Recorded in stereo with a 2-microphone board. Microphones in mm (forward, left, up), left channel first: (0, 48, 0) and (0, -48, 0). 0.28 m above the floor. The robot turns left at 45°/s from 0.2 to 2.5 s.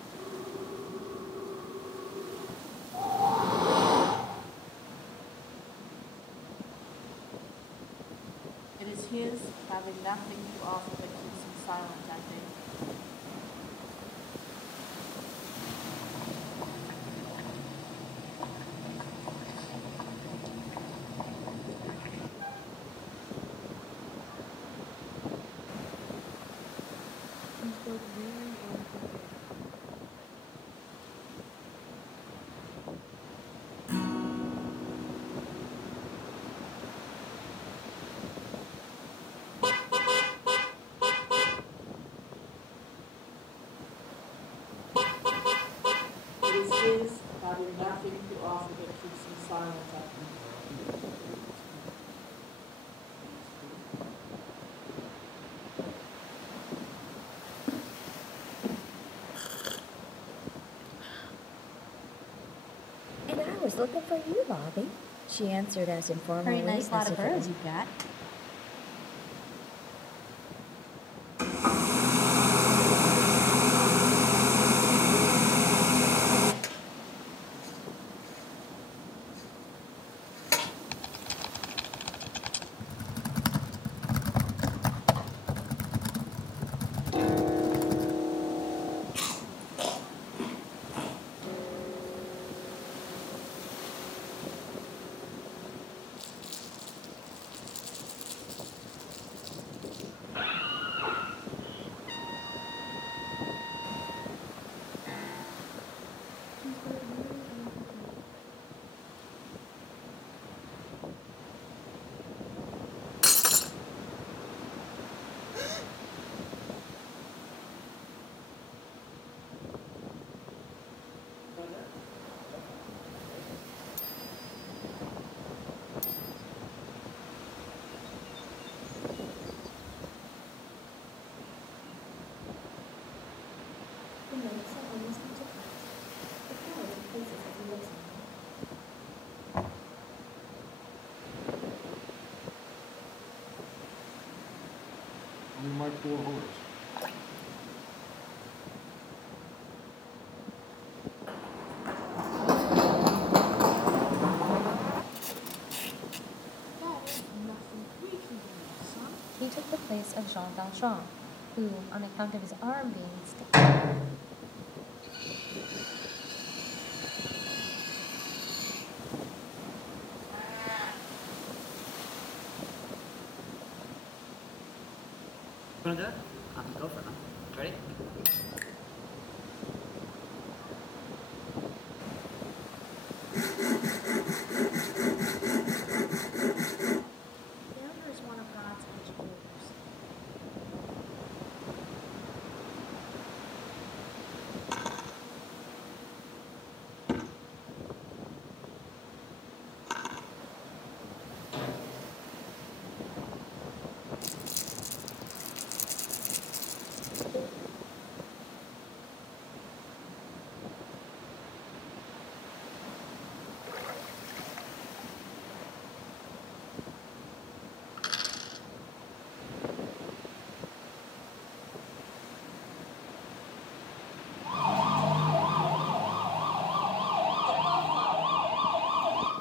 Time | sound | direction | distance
2.9 | a whoosh | 50° right (ahead or behind) | 2.5 m
8.8 | a woman speaking | 55° left (ahead or behind) | 2.5 m
15.5 | boiling | 60° left (ahead or behind) | 1.7 m
22.4 | a flute | 75° right (ahead or behind) | 5.5 m
27.6 | a woman speaking | centre (ahead or behind) | 1.0 m
33.9 | a guitar | 25° right (ahead or behind) | 3.5 m
39.6 | a car horn | 85° right | 4.5 m
46.5 | a woman speaking | 85° right | 8 m
50.1 | a man speaking | 70° right (ahead or behind) | 7 m
53.9 | footsteps | 80° left | 6 m
59.3 | a gasp | 10° left (ahead or behind) | 1.1 m
63.3 | a woman speaking | 15° right (ahead or behind) | 0.9 m
66.5 | a woman speaking | 35° left (ahead or behind) | 1.7 m
68.0 | a squeak | 35° right (ahead or behind) | 0.5 m
71.4 | a hair dryer | 30° right (ahead or behind) | 1.4 m
76.6 | a squeak | 30° left (ahead or behind) | 2.5 m
80.9 | typing on a keyboard | 15° left (ahead or behind) | 0.6 m
82.8 | typing on a keyboard | 45° left (ahead or behind) | 1.2 m
87.1 | a piano | 85° right | 7 m
89.1 | chewing | 5° left (ahead or behind) | 7.5 m
91.4 | a piano | 55° left (ahead or behind) | 3 m
96.2 | crumpling | 10° left (ahead or behind) | 4 m
100.2 | a scream | 30° right (ahead or behind) | 7.5 m
102.1 | a trumpet | 25° left (ahead or behind) | 2.5 m
105.1 | a piano | 15° right (ahead or behind) | 5 m
106.6 | a woman speaking | 50° left (ahead or behind) | 3.5 m
113.2 | breaking glass | centre (ahead or behind) | 0.9 m
115.5 | a gasp | 30° right (ahead or behind) | 0.7 m
121.6 | a bicycle bell | 35° left (ahead or behind) | 6 m
127.3 | a bird | 5° left (ahead or behind) | 0.7 m
134.3 | a woman speaking | 35° right (ahead or behind) | 6.5 m
139.5 | knocking | 35° left (ahead or behind) | 1.4 m
145.6 | a man speaking | 5° right (ahead or behind) | 2.0 m
147.0 | dripping | 30° left (ahead or behind) | 1.5 m
151.3 | running footsteps | 20° right (ahead or behind) | 1.9 m
155.1 | tape being pulled | centre (ahead or behind) | 2.5 m
156.8 | a woman speaking | 60° right (ahead or behind) | 2.5 m
159.4 | a woman speaking | 40° right (ahead or behind) | 1.4 m
163.5 | a door slam | 35° right (ahead or behind) | 1.5 m
165.0 | cutlery clinking | 60° right (ahead or behind) | 2.5 m
170.3 | a cat meowing | 80° right | 3.5 m
175.8 | a bicycle bell | 15° right (ahead or behind) | 2 m
178.6 | a finger snap | 20° left (ahead or behind) | 2.5 m
183.3 | sawing | 35° left (ahead or behind) | 1.1 m
187.8 | a woman speaking | 50° left (ahead or behind) | 3 m
194.7 | a drawer | 5° left (ahead or behind) | 5 m
201.5 | a door slam | 70° left (ahead or behind) | 5.5 m
204.2 | crumpling | 30° left (ahead or behind) | 1.2 m
207.3 | a cowbell | 70° left (ahead or behind) | 0.8 m
213.7 | a splash | 35° right (ahead or behind) | 3 m
218.0 | a dropped coin | 55° left (ahead or behind) | 1.6 m
224.4 | a siren | 65° right (ahead or behind) | 8 m